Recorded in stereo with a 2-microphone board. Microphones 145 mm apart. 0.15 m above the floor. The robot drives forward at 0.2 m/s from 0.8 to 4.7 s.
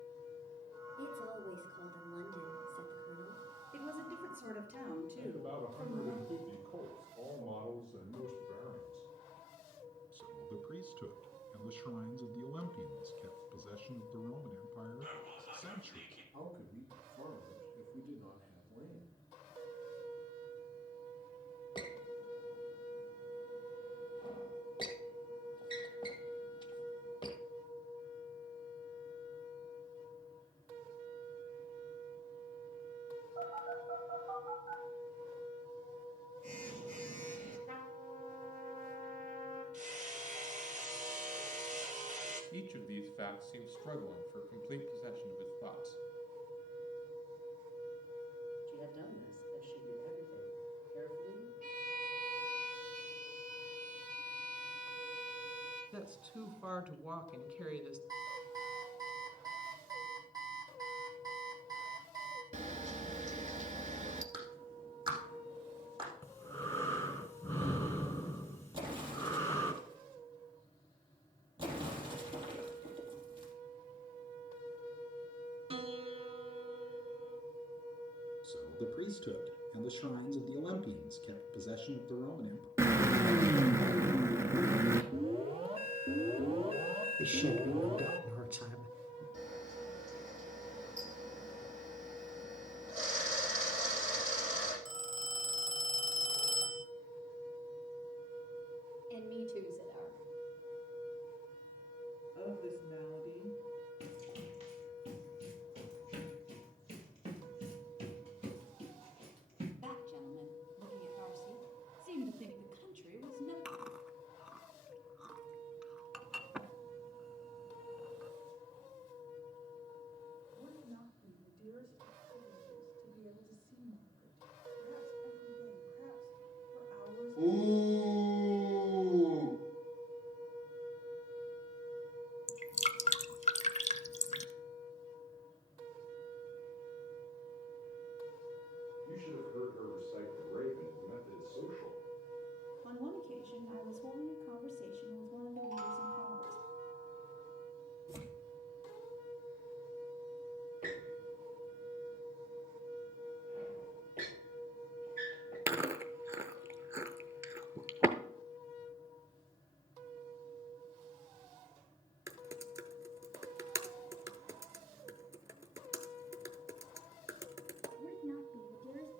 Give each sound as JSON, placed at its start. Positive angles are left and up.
{"t": 1.0, "sound": "a woman speaking", "side_deg": -25, "distance_m": 2.0}
{"t": 3.7, "sound": "a woman speaking", "side_deg": -15, "distance_m": 3.0}
{"t": 5.2, "sound": "a man speaking", "side_deg": -50, "distance_m": 4.0}
{"t": 10.1, "sound": "a man speaking", "side_deg": -10, "distance_m": 1.5}
{"t": 15.0, "sound": "whispering", "side_deg": -75, "distance_m": 6.0}
{"t": 16.3, "sound": "a man speaking", "side_deg": -75, "distance_m": 6.5}
{"t": 21.8, "sound": "a squeak", "side_deg": 35, "distance_m": 1.8}
{"t": 33.4, "sound": "a phone buzzing", "side_deg": -60, "distance_m": 3.5}
{"t": 37.7, "sound": "a trumpet", "side_deg": -70, "distance_m": 3.5}
{"t": 39.7, "sound": "hammering", "side_deg": -60, "distance_m": 2.0}
{"t": 42.5, "sound": "a man speaking", "side_deg": 30, "distance_m": 1.8}
{"t": 48.7, "sound": "a woman speaking", "side_deg": -75, "distance_m": 4.0}
{"t": 51.6, "sound": "a violin", "side_deg": -70, "distance_m": 3.0}
{"t": 55.9, "sound": "a woman speaking", "side_deg": -10, "distance_m": 1.1}
{"t": 58.1, "sound": "an alarm clock", "side_deg": -25, "distance_m": 3.0}
{"t": 62.5, "sound": "a camera shutter", "side_deg": -55, "distance_m": 1.0}
{"t": 64.3, "sound": "a clap", "side_deg": -35, "distance_m": 4.5}
{"t": 66.2, "sound": "breathing", "side_deg": 20, "distance_m": 1.8}
{"t": 68.7, "sound": "an explosion", "side_deg": -35, "distance_m": 4.0}
{"t": 75.7, "sound": "a piano", "side_deg": -40, "distance_m": 0.8}
{"t": 78.4, "sound": "a man speaking", "side_deg": 35, "distance_m": 2.5}
{"t": 82.8, "sound": "a drill", "side_deg": -20, "distance_m": 0.8}
{"t": 85.1, "sound": "an alarm", "side_deg": -45, "distance_m": 1.6}
{"t": 87.2, "sound": "a man speaking", "side_deg": -10, "distance_m": 1.2}
{"t": 89.3, "sound": "a camera shutter", "side_deg": -50, "distance_m": 7.0}
{"t": 94.8, "sound": "a phone ringing", "side_deg": 35, "distance_m": 1.5}
{"t": 99.1, "sound": "a woman speaking", "side_deg": -20, "distance_m": 3.5}
{"t": 102.3, "sound": "a woman speaking", "side_deg": 25, "distance_m": 2.5}
{"t": 104.0, "sound": "running footsteps", "side_deg": -45, "distance_m": 5.5}
{"t": 109.8, "sound": "a woman speaking", "side_deg": -60, "distance_m": 3.5}
{"t": 113.7, "sound": "chewing", "side_deg": -5, "distance_m": 0.7}
{"t": 116.1, "sound": "dishes clattering", "side_deg": 0, "distance_m": 1.0}
{"t": 120.5, "sound": "a woman speaking", "side_deg": -40, "distance_m": 6.5}
{"t": 127.4, "sound": "a shout", "side_deg": -55, "distance_m": 5.5}
{"t": 132.5, "sound": "dripping", "side_deg": 50, "distance_m": 0.6}
{"t": 139.1, "sound": "a man speaking", "side_deg": -45, "distance_m": 6.5}
{"t": 142.8, "sound": "a woman speaking", "side_deg": -55, "distance_m": 3.5}
{"t": 145.6, "sound": "a chime", "side_deg": -65, "distance_m": 0.7}
{"t": 148.1, "sound": "tearing paper", "side_deg": -20, "distance_m": 3.0}
{"t": 150.8, "sound": "a squeak", "side_deg": -70, "distance_m": 8.0}
{"t": 155.7, "sound": "chewing", "side_deg": -20, "distance_m": 0.7}
{"t": 162.3, "sound": "typing on a keyboard", "side_deg": -20, "distance_m": 0.8}
{"t": 168.0, "sound": "a woman speaking", "side_deg": -15, "distance_m": 1.7}